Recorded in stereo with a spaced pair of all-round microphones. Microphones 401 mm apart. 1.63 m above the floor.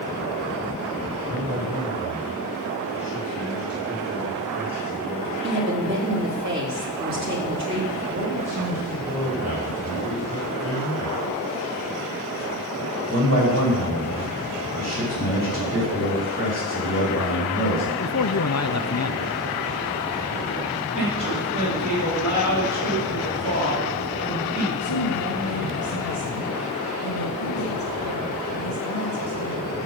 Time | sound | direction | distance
1.2 | a man speaking | 35° right (ahead or behind) | 5.5 m
5.4 | a woman speaking | 45° right (ahead or behind) | 3.5 m
8.1 | a man speaking | 45° right (ahead or behind) | 5.5 m
13.1 | a man speaking | 45° right (ahead or behind) | 5.5 m
18.0 | a man speaking | 45° left (ahead or behind) | 0.5 m
20.9 | a woman speaking | 55° right (ahead or behind) | 5.5 m
24.8 | a woman speaking | 80° left | 1.8 m